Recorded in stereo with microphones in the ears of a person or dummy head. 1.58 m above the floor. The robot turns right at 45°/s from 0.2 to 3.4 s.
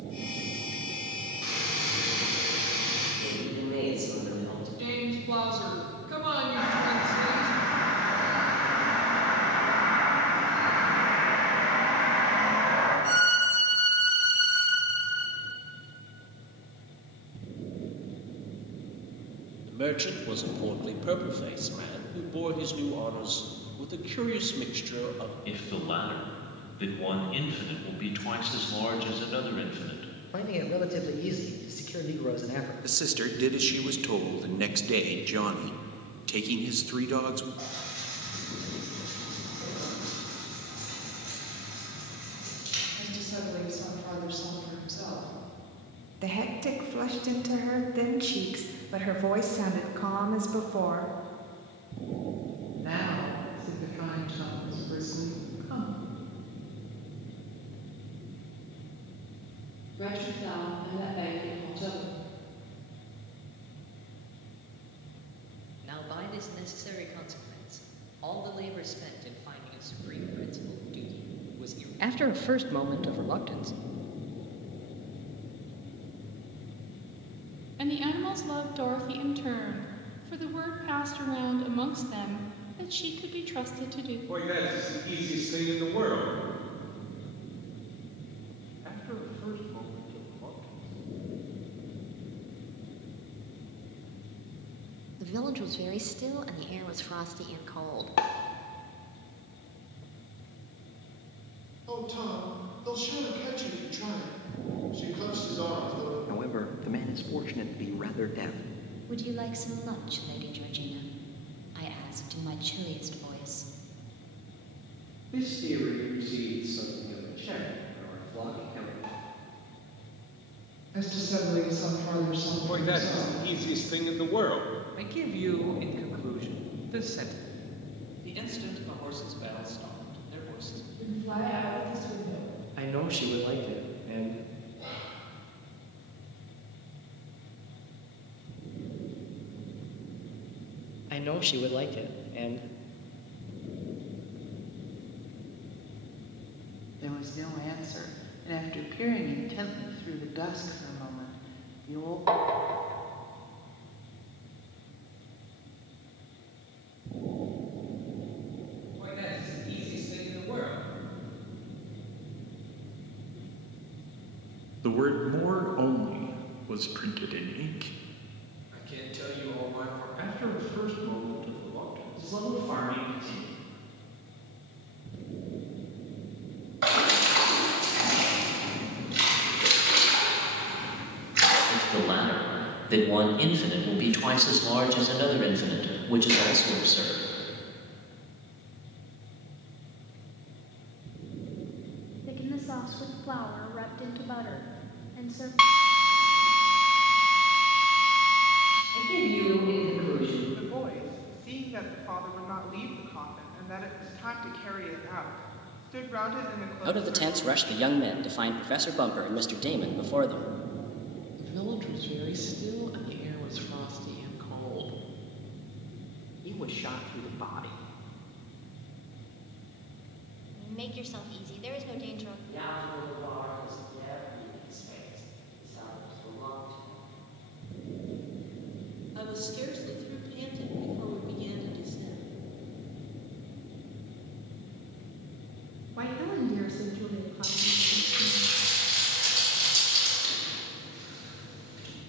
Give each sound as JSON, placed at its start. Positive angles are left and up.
{"t": 1.4, "sound": "a buzzer", "azimuth_deg": 145, "distance_m": 3.5}
{"t": 3.2, "sound": "a man speaking", "side_deg": -80, "distance_m": 3.0}
{"t": 4.8, "sound": "a woman speaking", "side_deg": -70, "distance_m": 2.0}
{"t": 6.5, "sound": "a bird", "side_deg": 5, "distance_m": 3.0}
{"t": 13.0, "sound": "a violin", "side_deg": -50, "distance_m": 3.0}
{"t": 19.7, "sound": "a man speaking", "side_deg": -30, "distance_m": 1.0}
{"t": 25.4, "sound": "a man speaking", "side_deg": 40, "distance_m": 1.0}
{"t": 30.3, "sound": "a man speaking", "side_deg": 50, "distance_m": 0.8}
{"t": 32.8, "sound": "a man speaking", "side_deg": -85, "distance_m": 0.7}
{"t": 37.6, "sound": "tearing paper", "side_deg": -70, "distance_m": 4.5}
{"t": 43.0, "sound": "a woman speaking", "side_deg": -70, "distance_m": 4.0}
{"t": 46.2, "sound": "a woman speaking", "side_deg": -55, "distance_m": 1.0}
{"t": 52.7, "sound": "a woman speaking", "side_deg": -65, "distance_m": 1.2}
{"t": 60.0, "sound": "a woman speaking", "side_deg": 25, "distance_m": 3.5}
{"t": 65.8, "sound": "a man speaking", "side_deg": -55, "distance_m": 0.9}
{"t": 72.0, "sound": "a man speaking", "side_deg": -50, "distance_m": 0.5}
{"t": 77.8, "sound": "a woman speaking", "side_deg": -35, "distance_m": 0.9}
{"t": 84.3, "sound": "a man speaking", "side_deg": -10, "distance_m": 1.4}
{"t": 88.8, "sound": "a man speaking", "side_deg": -10, "distance_m": 1.2}
{"t": 95.2, "sound": "a woman speaking", "side_deg": -80, "distance_m": 0.7}
{"t": 98.2, "sound": "a pop", "side_deg": 55, "distance_m": 0.5}
{"t": 101.9, "sound": "a man speaking", "side_deg": -30, "distance_m": 4.0}
{"t": 106.3, "sound": "a man speaking", "side_deg": 55, "distance_m": 0.5}
{"t": 109.1, "sound": "a woman speaking", "side_deg": -60, "distance_m": 1.2}
{"t": 115.3, "sound": "a man speaking", "side_deg": -15, "distance_m": 3.0}
{"t": 119.0, "sound": "a pop", "side_deg": -50, "distance_m": 2.5}
{"t": 120.9, "sound": "a woman speaking", "side_deg": -45, "distance_m": 2.5}
{"t": 122.7, "sound": "a man speaking", "side_deg": 25, "distance_m": 0.7}
{"t": 125.0, "sound": "a man speaking", "side_deg": -60, "distance_m": 1.0}
{"t": 128.2, "sound": "a man speaking", "side_deg": -35, "distance_m": 1.9}
{"t": 131.0, "sound": "a woman speaking", "side_deg": -85, "distance_m": 4.0}
{"t": 132.8, "sound": "a man speaking", "side_deg": -75, "distance_m": 1.0}
{"t": 134.8, "sound": "whispering", "side_deg": -15, "distance_m": 3.0}
{"t": 141.1, "sound": "a man speaking", "side_deg": 45, "distance_m": 0.6}
{"t": 147.0, "sound": "a woman speaking", "side_deg": 25, "distance_m": 0.9}
{"t": 152.3, "sound": "tapping", "side_deg": -20, "distance_m": 1.0}
{"t": 159.0, "sound": "a man speaking", "side_deg": -25, "distance_m": 3.0}
{"t": 164.8, "sound": "a man speaking", "side_deg": -80, "distance_m": 0.7}
{"t": 168.7, "sound": "a man speaking", "side_deg": -85, "distance_m": 3.5}
{"t": 170.2, "sound": "a man speaking", "side_deg": -80, "distance_m": 2.0}
{"t": 172.2, "sound": "a man speaking", "side_deg": -30, "distance_m": 2.5}
{"t": 176.8, "sound": "a splash", "side_deg": -60, "distance_m": 2.5}
{"t": 181.7, "sound": "a man speaking", "side_deg": -15, "distance_m": 1.9}
{"t": 186.3, "sound": "a gunshot", "side_deg": -65, "distance_m": 4.5}
{"t": 192.3, "sound": "a woman speaking", "side_deg": 20, "distance_m": 0.9}
{"t": 195.6, "sound": "a drill", "side_deg": 0, "distance_m": 0.7}
{"t": 198.9, "sound": "a man speaking", "side_deg": 0, "distance_m": 3.0}
{"t": 200.6, "sound": "a woman speaking", "side_deg": 5, "distance_m": 1.3}
{"t": 206.8, "sound": "a man speaking", "side_deg": -25, "distance_m": 0.7}
{"t": 211.4, "sound": "a woman speaking", "side_deg": -65, "distance_m": 0.8}
{"t": 216.4, "sound": "a man speaking", "side_deg": 30, "distance_m": 0.9}
{"t": 220.6, "sound": "a woman speaking", "side_deg": 0, "distance_m": 1.2}
{"t": 222.5, "sound": "a woman speaking", "side_deg": -75, "distance_m": 4.0}
{"t": 229.2, "sound": "a woman speaking", "side_deg": -30, "distance_m": 1.8}
{"t": 236.0, "sound": "a woman speaking", "side_deg": -75, "distance_m": 1.0}
{"t": 237.4, "sound": "frying", "side_deg": -60, "distance_m": 4.5}
{"t": 240.2, "sound": "writing", "side_deg": -65, "distance_m": 3.5}